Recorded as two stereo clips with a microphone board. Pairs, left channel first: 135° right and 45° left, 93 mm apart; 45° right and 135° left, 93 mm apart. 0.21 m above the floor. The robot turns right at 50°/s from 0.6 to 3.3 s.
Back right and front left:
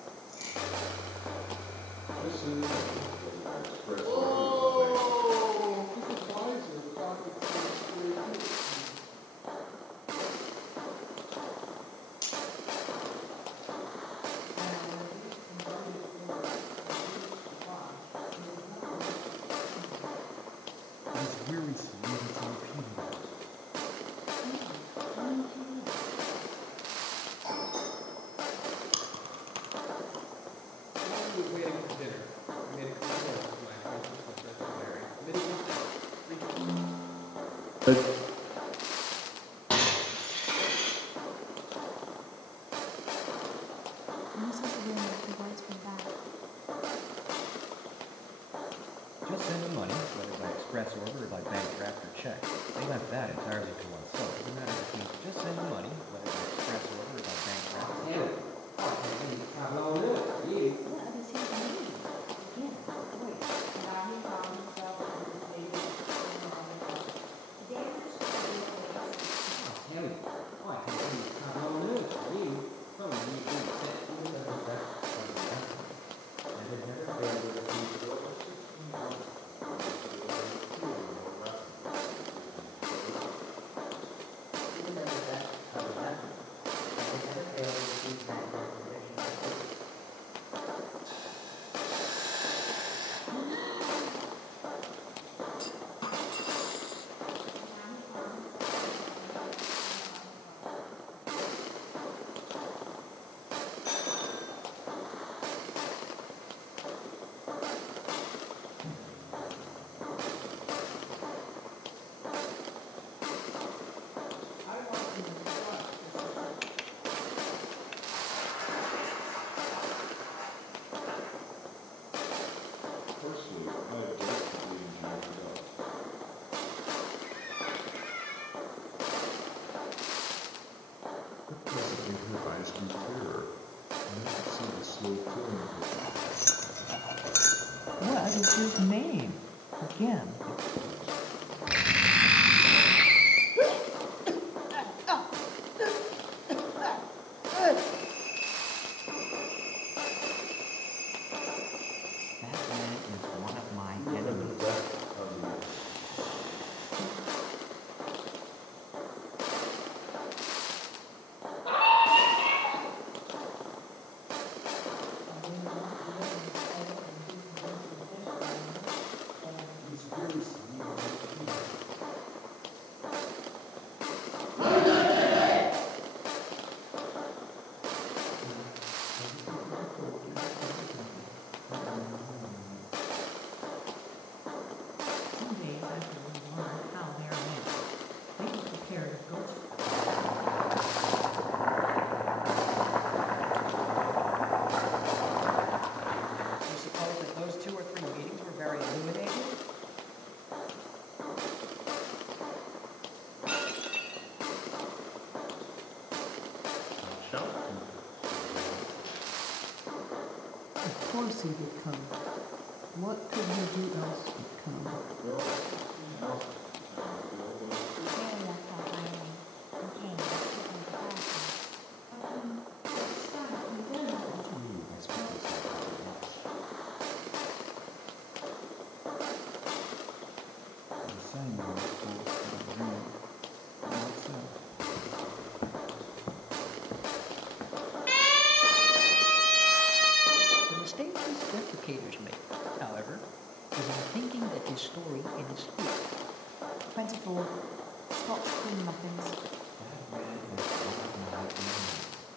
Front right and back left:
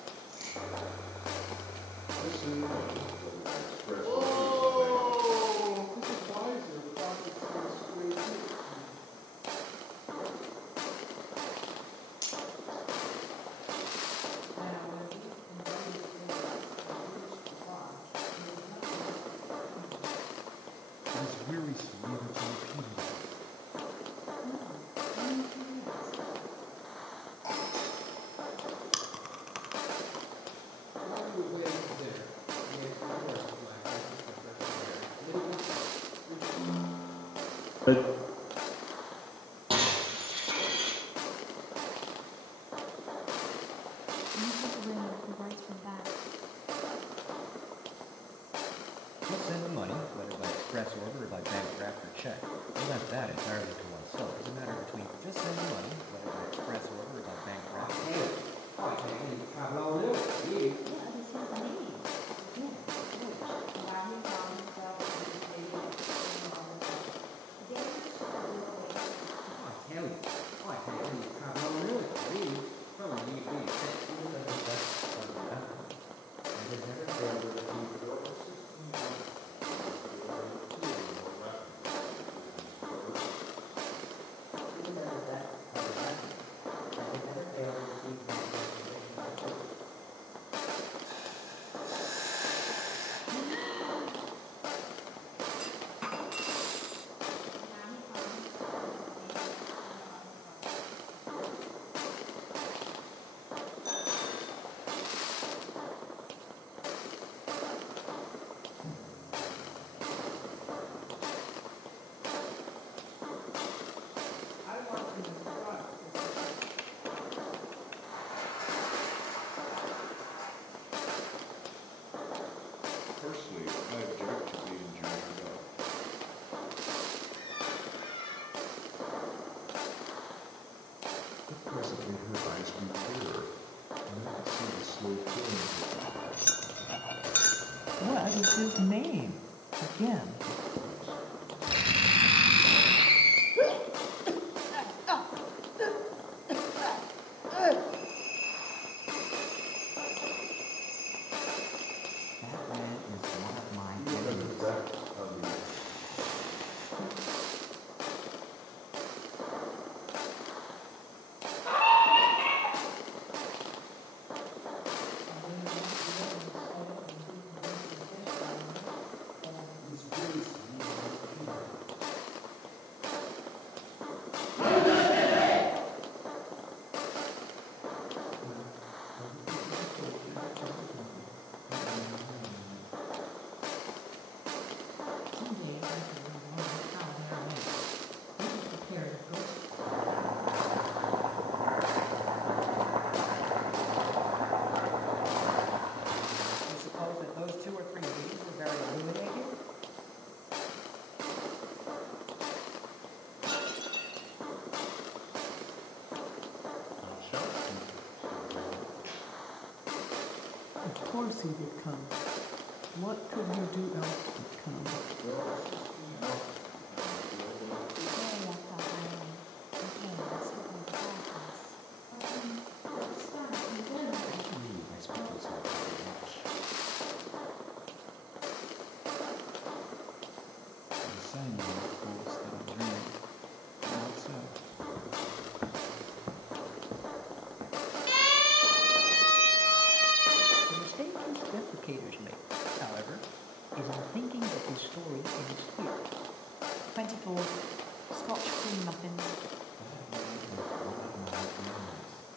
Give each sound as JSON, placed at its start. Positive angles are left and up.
{"t": 0.3, "sound": "a crack", "azimuth_deg": 175, "distance_m": 7.0}
{"t": 2.2, "sound": "a man speaking", "azimuth_deg": -145, "distance_m": 8.0}
{"t": 4.0, "sound": "a shout", "azimuth_deg": 60, "distance_m": 3.0}
{"t": 6.0, "sound": "a woman speaking", "azimuth_deg": -170, "distance_m": 6.0}
{"t": 12.2, "sound": "a pop", "azimuth_deg": -85, "distance_m": 9.5}
{"t": 14.6, "sound": "a woman speaking", "azimuth_deg": -70, "distance_m": 7.0}
{"t": 21.1, "sound": "a man speaking", "azimuth_deg": -105, "distance_m": 1.1}
{"t": 24.4, "sound": "a woman speaking", "azimuth_deg": -105, "distance_m": 3.5}
{"t": 27.4, "sound": "a doorbell", "azimuth_deg": -95, "distance_m": 7.5}
{"t": 28.9, "sound": "chewing", "azimuth_deg": 50, "distance_m": 0.9}
{"t": 31.0, "sound": "a man speaking", "azimuth_deg": 150, "distance_m": 4.0}
{"t": 36.6, "sound": "a piano", "azimuth_deg": -25, "distance_m": 4.5}
{"t": 37.9, "sound": "hammering", "azimuth_deg": 0, "distance_m": 1.2}
{"t": 39.7, "sound": "breaking glass", "azimuth_deg": 150, "distance_m": 4.0}
{"t": 44.4, "sound": "a woman speaking", "azimuth_deg": 75, "distance_m": 1.8}
{"t": 49.3, "sound": "a man speaking", "azimuth_deg": 85, "distance_m": 1.0}
{"t": 55.2, "sound": "a man speaking", "azimuth_deg": 105, "distance_m": 1.2}
{"t": 57.6, "sound": "a man speaking", "azimuth_deg": -105, "distance_m": 7.0}
{"t": 60.8, "sound": "a woman speaking", "azimuth_deg": 140, "distance_m": 5.0}
{"t": 63.7, "sound": "a woman speaking", "azimuth_deg": -70, "distance_m": 9.0}
{"t": 67.6, "sound": "a woman speaking", "azimuth_deg": -35, "distance_m": 6.5}
{"t": 69.5, "sound": "a man speaking", "azimuth_deg": -110, "distance_m": 2.0}
{"t": 74.1, "sound": "a man speaking", "azimuth_deg": -120, "distance_m": 6.0}
{"t": 78.0, "sound": "a man speaking", "azimuth_deg": -75, "distance_m": 9.0}
{"t": 84.7, "sound": "a man speaking", "azimuth_deg": -65, "distance_m": 8.5}
{"t": 91.0, "sound": "a hiss", "azimuth_deg": 85, "distance_m": 3.5}
{"t": 93.3, "sound": "a gasp", "azimuth_deg": 60, "distance_m": 1.5}
{"t": 95.6, "sound": "a clunk", "azimuth_deg": -145, "distance_m": 0.9}
{"t": 97.6, "sound": "a woman speaking", "azimuth_deg": -125, "distance_m": 6.5}
{"t": 103.8, "sound": "a bicycle bell", "azimuth_deg": 175, "distance_m": 2.5}
{"t": 108.8, "sound": "a microwave", "azimuth_deg": -60, "distance_m": 1.1}
{"t": 114.7, "sound": "a woman speaking", "azimuth_deg": -120, "distance_m": 6.5}
{"t": 116.6, "sound": "typing on a keyboard", "azimuth_deg": 125, "distance_m": 1.0}
{"t": 118.1, "sound": "crushing", "azimuth_deg": -65, "distance_m": 9.0}
{"t": 123.2, "sound": "a man speaking", "azimuth_deg": -135, "distance_m": 3.0}
{"t": 127.2, "sound": "a squeak", "azimuth_deg": -60, "distance_m": 2.5}
{"t": 131.5, "sound": "a man speaking", "azimuth_deg": 175, "distance_m": 2.5}
{"t": 135.9, "sound": "cutlery clinking", "azimuth_deg": -100, "distance_m": 0.9}
{"t": 138.0, "sound": "a woman speaking", "azimuth_deg": 180, "distance_m": 1.2}
{"t": 140.8, "sound": "writing", "azimuth_deg": 120, "distance_m": 1.8}
{"t": 143.6, "sound": "a shout", "azimuth_deg": -85, "distance_m": 0.9}
{"t": 147.9, "sound": "a bell", "azimuth_deg": 150, "distance_m": 3.5}
{"t": 152.4, "sound": "a man speaking", "azimuth_deg": -20, "distance_m": 1.9}
{"t": 154.0, "sound": "a man speaking", "azimuth_deg": 180, "distance_m": 7.0}
{"t": 155.7, "sound": "boiling", "azimuth_deg": -95, "distance_m": 3.5}
{"t": 157.0, "sound": "a snare drum", "azimuth_deg": -85, "distance_m": 8.5}
{"t": 161.7, "sound": "a scream", "azimuth_deg": -115, "distance_m": 5.0}
{"t": 165.2, "sound": "a man speaking", "azimuth_deg": -35, "distance_m": 9.0}
{"t": 169.8, "sound": "a man speaking", "azimuth_deg": -55, "distance_m": 7.0}
{"t": 174.6, "sound": "a shout", "azimuth_deg": 5, "distance_m": 2.5}
{"t": 178.4, "sound": "a man speaking", "azimuth_deg": -150, "distance_m": 5.5}
{"t": 185.3, "sound": "a man speaking", "azimuth_deg": 165, "distance_m": 2.5}
{"t": 189.7, "sound": "boiling", "azimuth_deg": 150, "distance_m": 1.0}
{"t": 196.7, "sound": "a man speaking", "azimuth_deg": 135, "distance_m": 1.6}
{"t": 203.5, "sound": "dishes clattering", "azimuth_deg": 120, "distance_m": 1.4}
{"t": 207.0, "sound": "a man speaking", "azimuth_deg": -70, "distance_m": 2.0}
{"t": 209.0, "sound": "tearing paper", "azimuth_deg": -160, "distance_m": 4.5}
{"t": 210.8, "sound": "a woman speaking", "azimuth_deg": 5, "distance_m": 1.3}
{"t": 215.2, "sound": "a man speaking", "azimuth_deg": -5, "distance_m": 3.5}
{"t": 218.2, "sound": "a woman speaking", "azimuth_deg": 95, "distance_m": 1.4}
{"t": 222.1, "sound": "a woman speaking", "azimuth_deg": -55, "distance_m": 8.0}
{"t": 224.3, "sound": "a man speaking", "azimuth_deg": -135, "distance_m": 1.6}
{"t": 231.0, "sound": "a man speaking", "azimuth_deg": 40, "distance_m": 1.0}
{"t": 234.7, "sound": "footsteps", "azimuth_deg": -110, "distance_m": 1.1}
{"t": 238.1, "sound": "a siren", "azimuth_deg": -65, "distance_m": 4.0}
{"t": 240.7, "sound": "a man speaking", "azimuth_deg": 130, "distance_m": 1.0}
{"t": 247.0, "sound": "a woman speaking", "azimuth_deg": 60, "distance_m": 1.4}
{"t": 249.8, "sound": "a man speaking", "azimuth_deg": -30, "distance_m": 8.0}